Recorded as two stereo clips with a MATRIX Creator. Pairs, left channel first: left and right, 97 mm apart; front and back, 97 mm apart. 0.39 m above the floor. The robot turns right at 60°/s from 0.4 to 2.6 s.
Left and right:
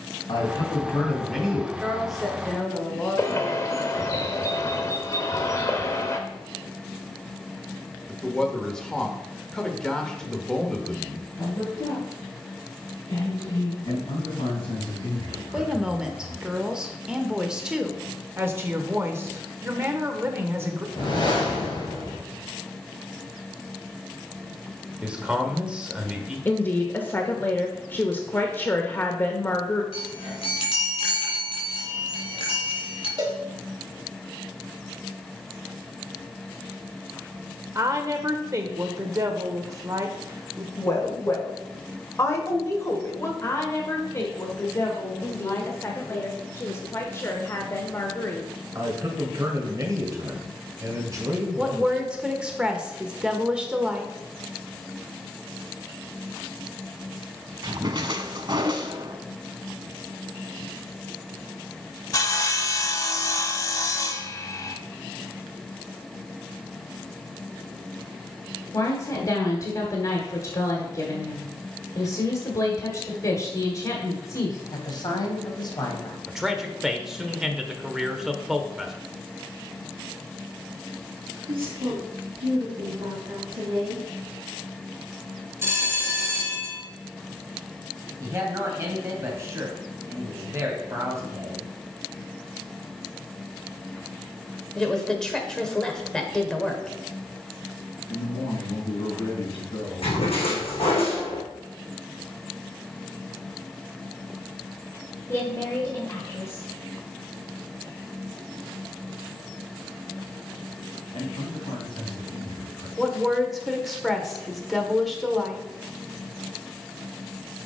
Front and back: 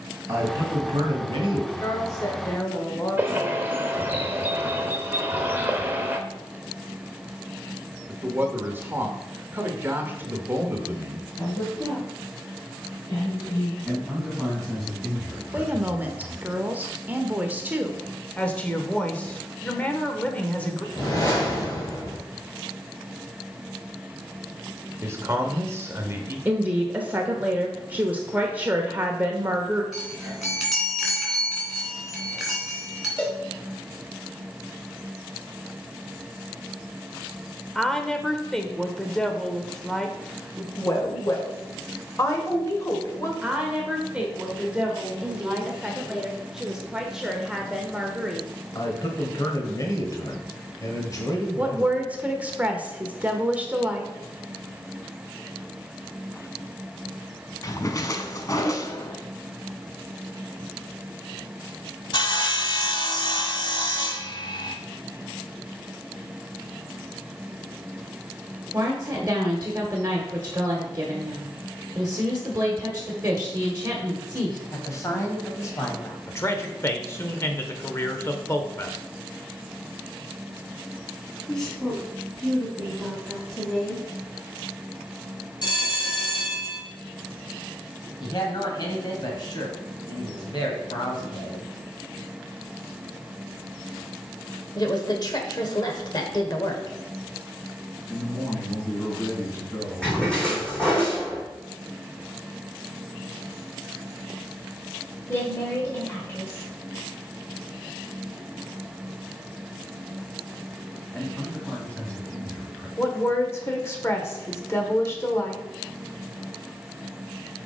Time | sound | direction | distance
0.3 | a man speaking | 125° left | 2 m
1.8 | a woman speaking | 20° right | 1.0 m
3.2 | a bird | 125° left | 0.9 m
8.1 | a man speaking | 160° left | 1.0 m
11.4 | a woman speaking | 30° left | 4 m
13.8 | a man speaking | 85° left | 3.5 m
15.5 | a woman speaking | 160° right | 0.9 m
18.4 | a woman speaking | 60° right | 1.0 m
20.9 | a whoosh | 50° left | 3 m
25.0 | a man speaking | 160° right | 1.1 m
26.4 | a woman speaking | 130° left | 0.8 m
29.9 | a chime | 90° left | 2.5 m
33.2 | a cowbell | 65° right | 2 m
37.8 | a woman speaking | 85° right | 0.9 m
40.8 | a woman speaking | 45° left | 1.6 m
43.4 | a woman speaking | 110° left | 1.5 m
45.2 | a woman speaking | 100° left | 1.0 m
48.8 | a man speaking | 45° right | 1.8 m
51.6 | a woman speaking | 150° right | 0.9 m
57.6 | a splash | 50° right | 0.7 m
62.1 | sawing | 35° left | 0.7 m
68.7 | a woman speaking | 120° left | 1.4 m
74.7 | a man speaking | 55° left | 1.8 m
76.3 | a man speaking | 10° right | 1.0 m
81.5 | a woman speaking | 75° right | 2 m
85.6 | a bell | 30° right | 2.5 m
88.2 | a man speaking | 35° right | 2 m
94.8 | a woman speaking | 10° left | 1.3 m
98.1 | a man speaking | 60° left | 3.5 m
100.0 | a splash | 80° left | 3.5 m
105.3 | a woman speaking | 50° left | 1.3 m
111.1 | a man speaking | 75° left | 2.5 m
113.0 | a woman speaking | straight ahead | 1.2 m